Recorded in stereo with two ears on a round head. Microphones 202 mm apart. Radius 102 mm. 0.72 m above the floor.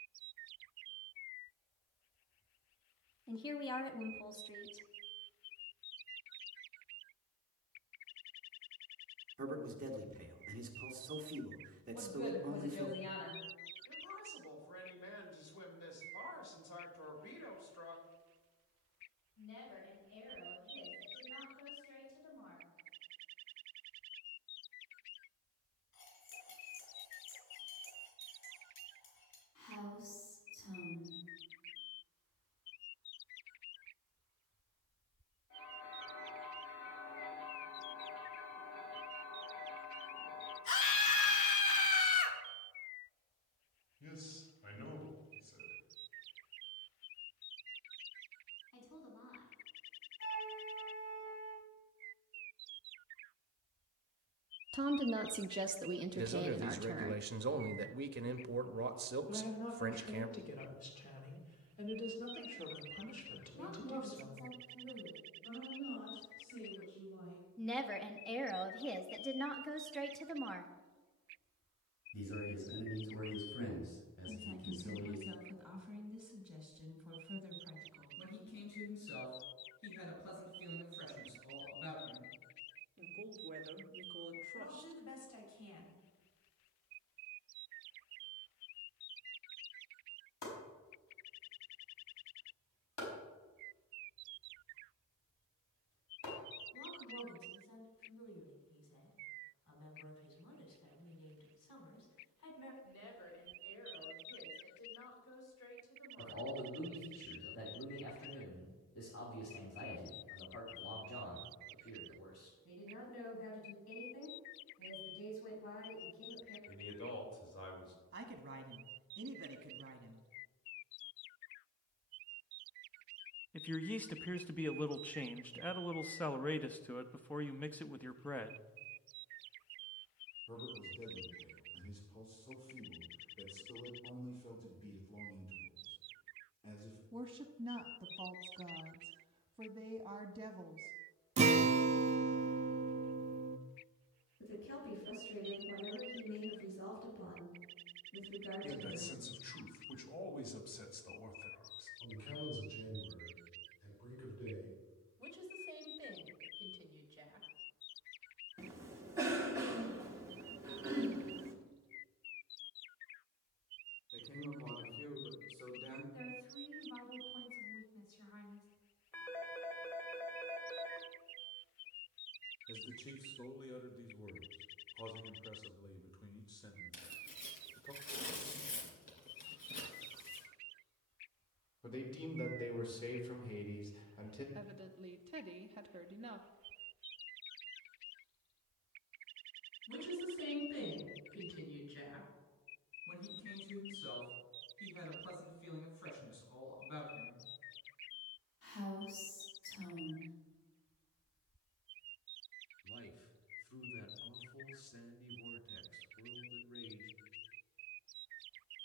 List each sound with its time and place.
3.3 s a woman speaking: 20° left (ahead or behind), 1.0 m
9.4 s a man speaking: 40° right (ahead or behind), 1.7 m
11.9 s a woman speaking: 30° left (ahead or behind), 3.5 m
13.9 s a woman speaking: 75° left (ahead or behind), 3 m
19.4 s a woman speaking: 80° left, 4.5 m
25.9 s cutlery clinking: 55° left (ahead or behind), 4.5 m
29.6 s a woman speaking: 80° left, 5 m
35.5 s a bell: 75° left (ahead or behind), 4.5 m
40.7 s a scream: 35° left (ahead or behind), 1.9 m
44.0 s a man speaking: 45° left (ahead or behind), 3.5 m
48.7 s a woman speaking: 85° left, 5.5 m
50.2 s a flute: 75° left (ahead or behind), 4 m
54.7 s a woman speaking: 20° right (ahead or behind), 0.5 m
56.1 s a man speaking: 45° right (ahead or behind), 0.8 m
59.3 s a woman speaking: 40° left (ahead or behind), 2.5 m
63.5 s a woman speaking: 70° left (ahead or behind), 4.5 m
65.4 s a woman speaking: 60° left (ahead or behind), 4 m
67.6 s a woman speaking: 5° left (ahead or behind), 1.0 m
72.1 s a man speaking: 65° left (ahead or behind), 5 m
74.3 s a woman speaking: 5° right (ahead or behind), 3.5 m
78.2 s a man speaking: 55° left (ahead or behind), 6 m
83.0 s a woman speaking: 35° right (ahead or behind), 1.3 m
84.5 s a woman speaking: 75° left (ahead or behind), 4.5 m
90.4 s chopping: 80° left, 4.5 m
96.7 s a woman speaking: 75° left (ahead or behind), 5 m
102.8 s a woman speaking: 70° left (ahead or behind), 3.5 m
106.2 s a man speaking: 65° left (ahead or behind), 2.5 m
112.7 s a woman speaking: 60° left (ahead or behind), 5.5 m
116.7 s a man speaking: 65° left (ahead or behind), 3.5 m
118.1 s a man speaking: 45° right (ahead or behind), 1.3 m
123.5 s a man speaking: 10° left (ahead or behind), 0.6 m
130.5 s a man speaking: 25° left (ahead or behind), 2.5 m
137.1 s a woman speaking: 15° right (ahead or behind), 0.8 m
141.4 s a guitar: 30° right (ahead or behind), 0.6 m
144.4 s a woman speaking: 55° left (ahead or behind), 6 m
148.6 s a man speaking: 40° left (ahead or behind), 1.6 m
152.0 s a man speaking: 80° left, 6 m
155.2 s a woman speaking: 15° right (ahead or behind), 2.5 m
158.6 s a cough: 15° right (ahead or behind), 1.7 m
164.1 s a man speaking: 5° left (ahead or behind), 2.5 m
166.1 s a woman speaking: 75° left (ahead or behind), 4.5 m
169.1 s a phone ringing: 10° left (ahead or behind), 1.7 m
172.7 s a man speaking: 20° left (ahead or behind), 1.0 m
176.9 s tearing paper: 40° left (ahead or behind), 2.5 m
181.8 s a man speaking: 25° left (ahead or behind), 2 m
184.6 s a woman speaking: 25° right (ahead or behind), 1.0 m
189.9 s a woman speaking: 55° left (ahead or behind), 6 m
193.1 s a man speaking: 60° left (ahead or behind), 5.5 m
198.6 s a woman speaking: 75° left (ahead or behind), 3.5 m
202.8 s a man speaking: 70° left (ahead or behind), 1.8 m